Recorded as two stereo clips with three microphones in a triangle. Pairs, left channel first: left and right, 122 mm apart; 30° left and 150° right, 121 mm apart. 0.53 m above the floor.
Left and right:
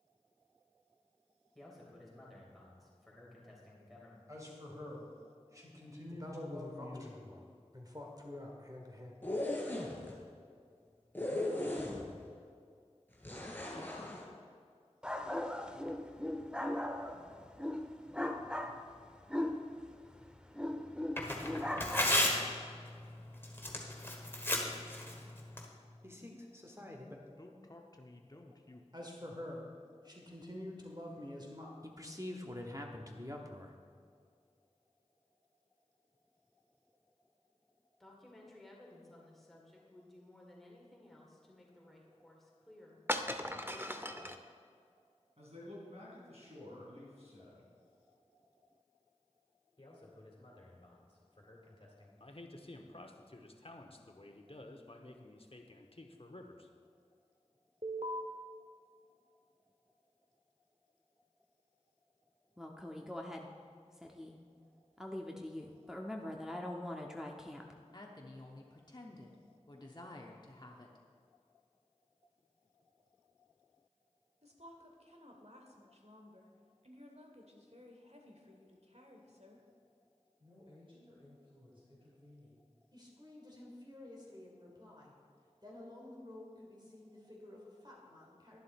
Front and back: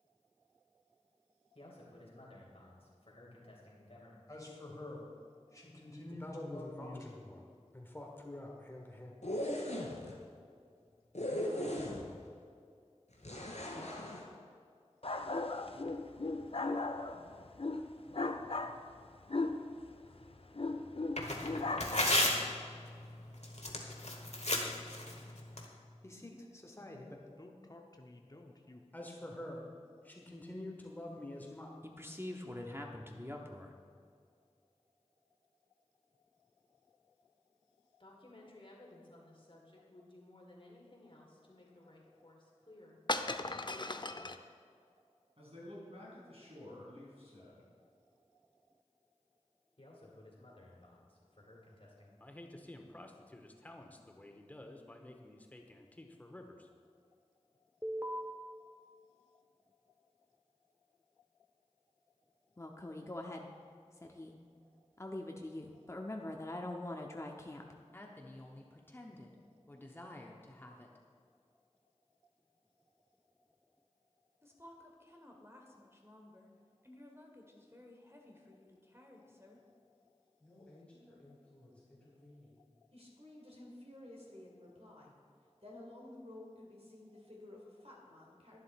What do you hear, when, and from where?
1.6 s a man speaking: straight ahead, 3 m
4.3 s a man speaking: 30° right, 2.5 m
6.1 s a man speaking: 40° right, 1.5 m
9.2 s a zipper: 15° left, 1.8 m
15.0 s a dog barking: 10° right, 0.6 m
21.2 s tearing paper: 20° left, 1.3 m
26.0 s a man speaking: 30° right, 1.4 m
27.4 s a man speaking: 60° left, 0.8 m
28.9 s a man speaking: 45° right, 1.5 m
31.8 s a man speaking: 105° right, 1.0 m
38.0 s a woman speaking: straight ahead, 2 m
43.1 s breaking glass: 20° right, 0.5 m
45.4 s a man speaking: 115° right, 4 m
49.8 s a man speaking: 50° left, 2 m
52.2 s a man speaking: 105° left, 1.0 m
57.8 s an alarm: 80° right, 1.0 m
62.6 s a woman speaking: 10° right, 0.7 m
67.9 s a woman speaking: 90° left, 0.9 m
74.4 s a woman speaking: 85° right, 1.6 m
80.4 s a woman speaking: 50° right, 4 m
82.9 s a woman speaking: 135° right, 2.5 m